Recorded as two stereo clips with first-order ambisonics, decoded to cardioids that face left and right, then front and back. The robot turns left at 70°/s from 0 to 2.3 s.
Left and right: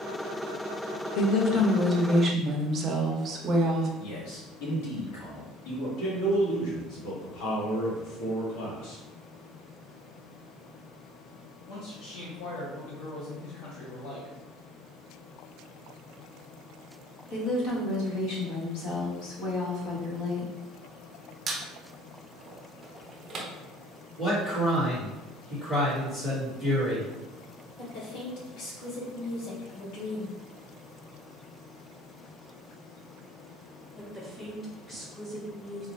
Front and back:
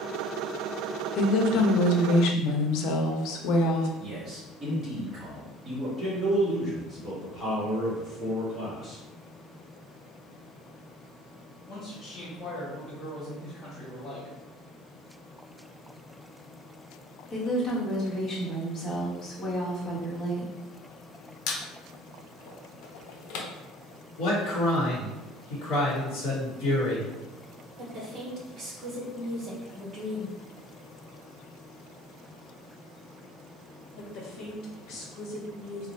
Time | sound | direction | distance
1.1 | a woman speaking | 55° left | 0.6 m
4.0 | a man speaking | 100° left | 1.6 m
6.0 | a man speaking | 80° left | 1.5 m
11.7 | a man speaking | 85° left | 1.0 m
17.3 | a woman speaking | 60° left | 1.3 m
21.5 | a squeak | 25° right | 0.6 m
24.2 | a man speaking | 10° left | 1.5 m
27.8 | a woman speaking | 120° left | 1.3 m
34.0 | a woman speaking | 20° left | 1.2 m